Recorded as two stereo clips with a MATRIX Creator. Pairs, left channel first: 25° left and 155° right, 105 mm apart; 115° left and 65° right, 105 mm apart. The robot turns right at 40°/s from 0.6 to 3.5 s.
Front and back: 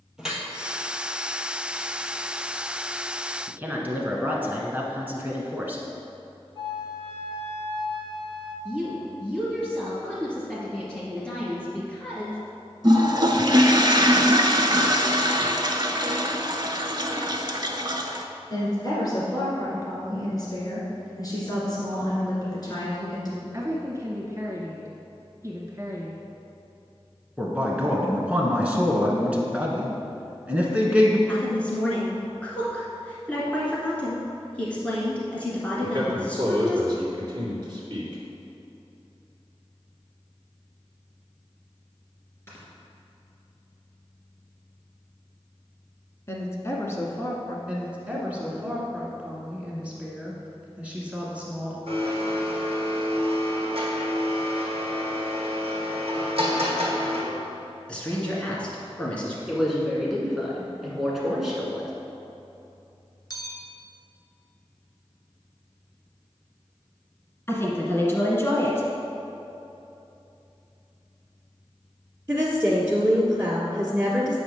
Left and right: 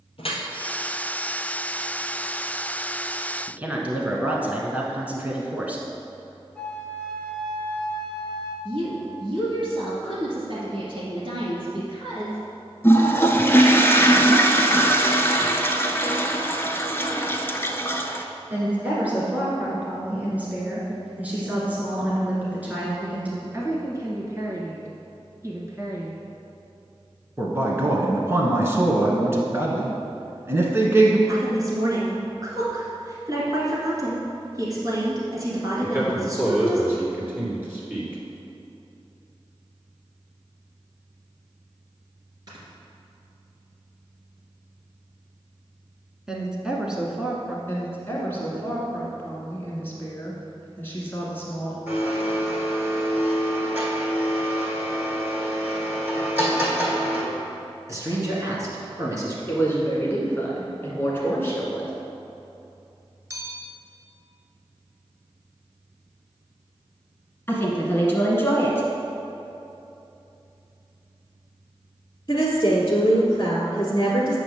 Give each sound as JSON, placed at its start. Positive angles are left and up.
{"t": 0.2, "sound": "dripping", "azimuth_deg": 115, "distance_m": 1.4}
{"t": 3.5, "sound": "a man speaking", "azimuth_deg": -120, "distance_m": 1.1}
{"t": 6.5, "sound": "a flute", "azimuth_deg": -170, "distance_m": 1.0}
{"t": 8.7, "sound": "a woman speaking", "azimuth_deg": -55, "distance_m": 2.0}
{"t": 12.8, "sound": "a toilet flushing", "azimuth_deg": 175, "distance_m": 0.5}
{"t": 18.5, "sound": "a woman speaking", "azimuth_deg": 0, "distance_m": 1.9}
{"t": 23.5, "sound": "a woman speaking", "azimuth_deg": -115, "distance_m": 1.4}
{"t": 27.4, "sound": "a man speaking", "azimuth_deg": -95, "distance_m": 1.2}
{"t": 31.3, "sound": "a woman speaking", "azimuth_deg": -50, "distance_m": 1.4}
{"t": 35.8, "sound": "a man speaking", "azimuth_deg": -130, "distance_m": 2.0}
{"t": 42.5, "sound": "snoring", "azimuth_deg": -35, "distance_m": 2.5}
{"t": 46.3, "sound": "a woman speaking", "azimuth_deg": 5, "distance_m": 1.1}
{"t": 47.7, "sound": "a woman speaking", "azimuth_deg": 140, "distance_m": 1.5}
{"t": 51.9, "sound": "a blender", "azimuth_deg": -140, "distance_m": 2.0}
{"t": 57.9, "sound": "a man speaking", "azimuth_deg": -45, "distance_m": 1.7}
{"t": 59.5, "sound": "a man speaking", "azimuth_deg": 125, "distance_m": 1.5}
{"t": 63.3, "sound": "a bell", "azimuth_deg": -20, "distance_m": 0.8}
{"t": 67.5, "sound": "a woman speaking", "azimuth_deg": 65, "distance_m": 1.5}
{"t": 72.3, "sound": "a woman speaking", "azimuth_deg": 145, "distance_m": 1.4}